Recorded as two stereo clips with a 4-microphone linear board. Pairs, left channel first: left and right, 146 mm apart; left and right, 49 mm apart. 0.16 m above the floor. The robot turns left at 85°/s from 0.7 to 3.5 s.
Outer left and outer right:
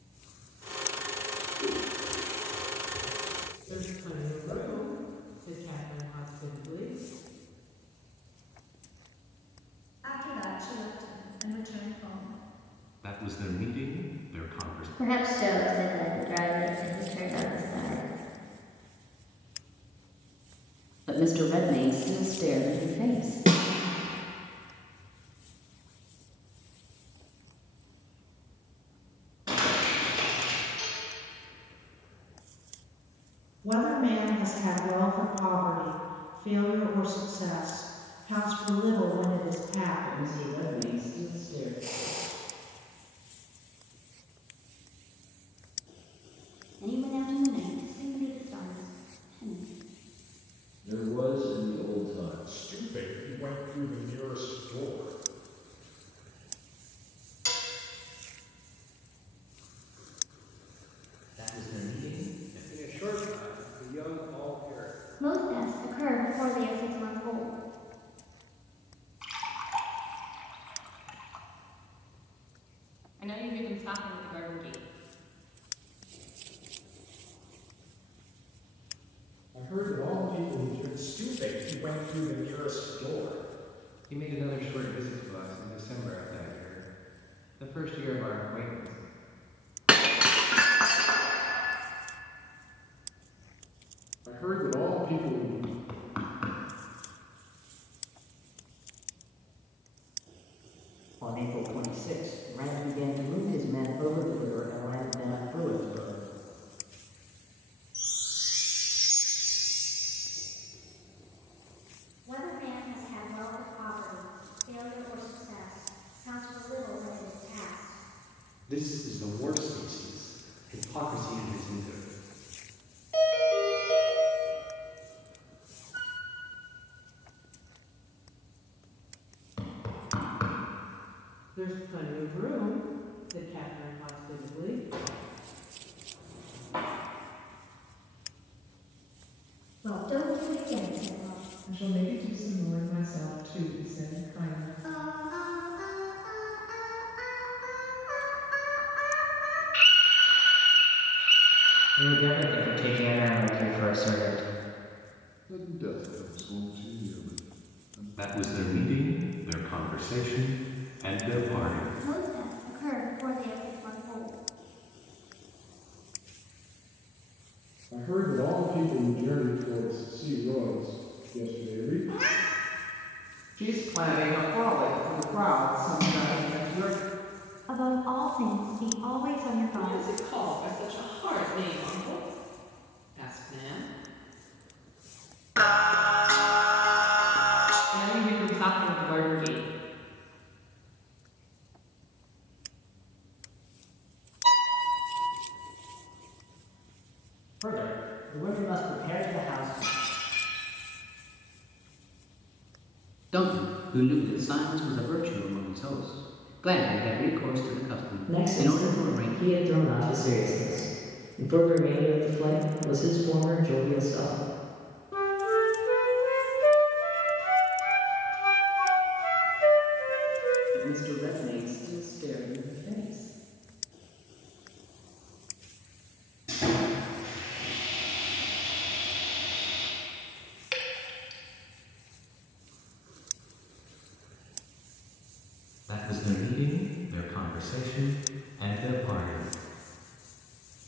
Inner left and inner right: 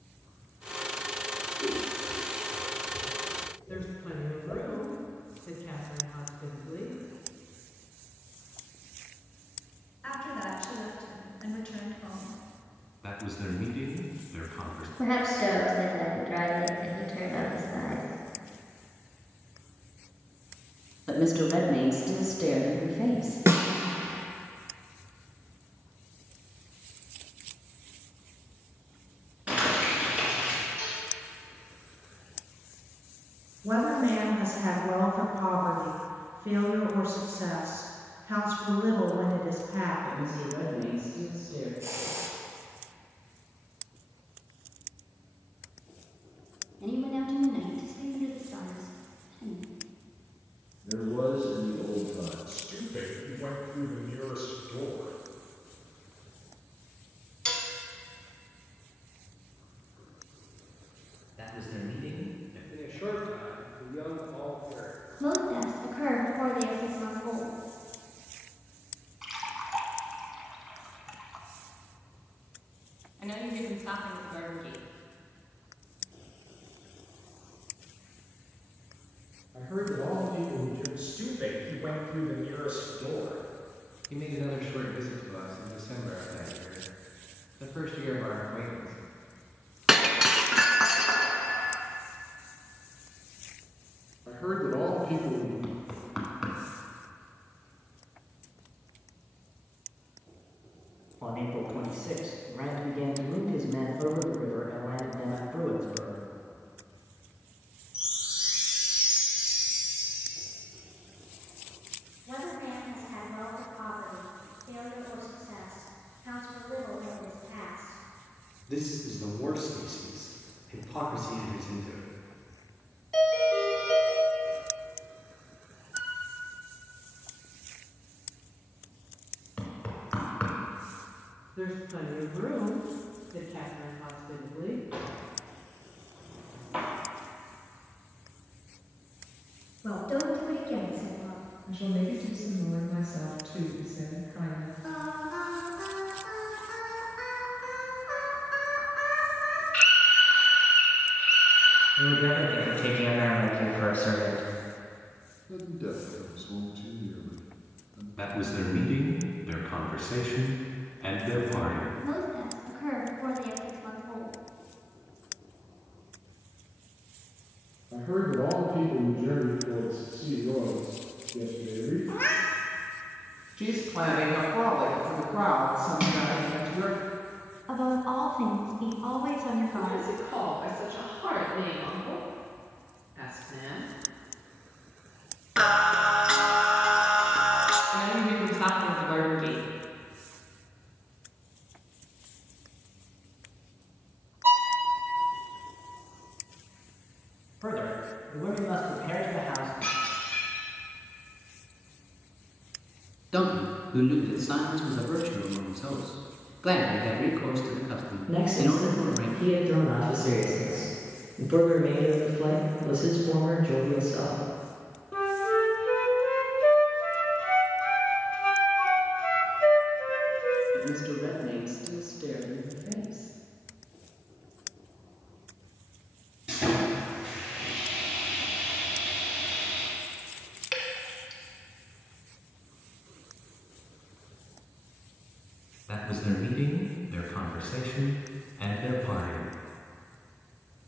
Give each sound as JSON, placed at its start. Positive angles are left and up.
{"t": 1.6, "sound": "scissors", "side_deg": -30, "distance_m": 1.4}
{"t": 3.7, "sound": "a woman speaking", "side_deg": 25, "distance_m": 1.3}
{"t": 10.0, "sound": "a woman speaking", "side_deg": 20, "distance_m": 1.9}
{"t": 13.0, "sound": "a man speaking", "side_deg": -5, "distance_m": 1.0}
{"t": 15.0, "sound": "a woman speaking", "side_deg": 5, "distance_m": 1.0}
{"t": 21.1, "sound": "a woman speaking", "side_deg": -5, "distance_m": 1.0}
{"t": 23.5, "sound": "a snare drum", "side_deg": -60, "distance_m": 0.8}
{"t": 29.5, "sound": "crumpling", "side_deg": -30, "distance_m": 2.5}
{"t": 30.8, "sound": "dishes clattering", "side_deg": -55, "distance_m": 2.5}
{"t": 33.6, "sound": "a woman speaking", "side_deg": -50, "distance_m": 1.7}
{"t": 40.0, "sound": "a woman speaking", "side_deg": -55, "distance_m": 1.8}
{"t": 41.8, "sound": "a hiss", "side_deg": -75, "distance_m": 0.8}
{"t": 46.8, "sound": "a woman speaking", "side_deg": -10, "distance_m": 1.7}
{"t": 50.8, "sound": "a man speaking", "side_deg": -30, "distance_m": 2.5}
{"t": 52.5, "sound": "a man speaking", "side_deg": -10, "distance_m": 2.5}
{"t": 57.5, "sound": "dishes clattering", "side_deg": 20, "distance_m": 0.7}
{"t": 61.4, "sound": "a man speaking", "side_deg": -30, "distance_m": 2.5}
{"t": 62.7, "sound": "a man speaking", "side_deg": 10, "distance_m": 1.7}
{"t": 65.2, "sound": "a woman speaking", "side_deg": -15, "distance_m": 1.1}
{"t": 69.2, "sound": "a splash", "side_deg": -5, "distance_m": 0.7}
{"t": 73.2, "sound": "a woman speaking", "side_deg": -5, "distance_m": 1.2}
{"t": 79.5, "sound": "a man speaking", "side_deg": -50, "distance_m": 2.5}
{"t": 81.0, "sound": "a man speaking", "side_deg": -25, "distance_m": 2.5}
{"t": 84.1, "sound": "a man speaking", "side_deg": 5, "distance_m": 1.2}
{"t": 89.9, "sound": "breaking glass", "side_deg": -10, "distance_m": 0.5}
{"t": 94.3, "sound": "a man speaking", "side_deg": 15, "distance_m": 1.3}
{"t": 95.6, "sound": "knocking", "side_deg": -10, "distance_m": 1.1}
{"t": 101.2, "sound": "a man speaking", "side_deg": -20, "distance_m": 1.4}
{"t": 107.9, "sound": "a chime", "side_deg": -20, "distance_m": 1.0}
{"t": 112.3, "sound": "a woman speaking", "side_deg": -55, "distance_m": 2.5}
{"t": 118.7, "sound": "a man speaking", "side_deg": -10, "distance_m": 2.0}
{"t": 123.1, "sound": "a doorbell", "side_deg": 10, "distance_m": 1.5}
{"t": 125.9, "sound": "a flute", "side_deg": -30, "distance_m": 1.5}
{"t": 129.6, "sound": "knocking", "side_deg": 25, "distance_m": 1.2}
{"t": 131.6, "sound": "a woman speaking", "side_deg": -35, "distance_m": 1.6}
{"t": 134.9, "sound": "a drawer", "side_deg": -25, "distance_m": 1.6}
{"t": 139.8, "sound": "a woman speaking", "side_deg": 20, "distance_m": 1.3}
{"t": 141.7, "sound": "a woman speaking", "side_deg": -20, "distance_m": 2.0}
{"t": 144.8, "sound": "singing", "side_deg": 0, "distance_m": 1.5}
{"t": 149.7, "sound": "a scream", "side_deg": 15, "distance_m": 1.3}
{"t": 152.0, "sound": "a man speaking", "side_deg": 35, "distance_m": 1.3}
{"t": 155.5, "sound": "a man speaking", "side_deg": 15, "distance_m": 1.2}
{"t": 158.2, "sound": "a man speaking", "side_deg": 15, "distance_m": 1.1}
{"t": 162.0, "sound": "a woman speaking", "side_deg": -10, "distance_m": 1.2}
{"t": 167.9, "sound": "a man speaking", "side_deg": -45, "distance_m": 1.9}
{"t": 172.1, "sound": "a cat meowing", "side_deg": 45, "distance_m": 0.8}
{"t": 173.6, "sound": "a woman speaking", "side_deg": -20, "distance_m": 1.2}
{"t": 176.0, "sound": "crushing", "side_deg": -25, "distance_m": 1.7}
{"t": 177.7, "sound": "a woman speaking", "side_deg": -15, "distance_m": 1.2}
{"t": 179.8, "sound": "a woman speaking", "side_deg": -50, "distance_m": 2.0}
{"t": 185.6, "sound": "singing", "side_deg": -20, "distance_m": 0.5}
{"t": 187.9, "sound": "a woman speaking", "side_deg": 10, "distance_m": 1.4}
{"t": 194.4, "sound": "a violin", "side_deg": -50, "distance_m": 1.0}
{"t": 197.6, "sound": "a man speaking", "side_deg": 25, "distance_m": 1.7}
{"t": 199.8, "sound": "dishes clattering", "side_deg": 30, "distance_m": 0.9}
{"t": 203.3, "sound": "a man speaking", "side_deg": -10, "distance_m": 1.3}
{"t": 208.3, "sound": "a man speaking", "side_deg": -25, "distance_m": 2.0}
{"t": 215.1, "sound": "a flute", "side_deg": 25, "distance_m": 0.7}
{"t": 220.7, "sound": "a woman speaking", "side_deg": -15, "distance_m": 1.5}
{"t": 226.5, "sound": "sawing", "side_deg": -20, "distance_m": 3.0}
{"t": 230.7, "sound": "dripping", "side_deg": 0, "distance_m": 1.2}
{"t": 235.9, "sound": "a man speaking", "side_deg": 30, "distance_m": 1.2}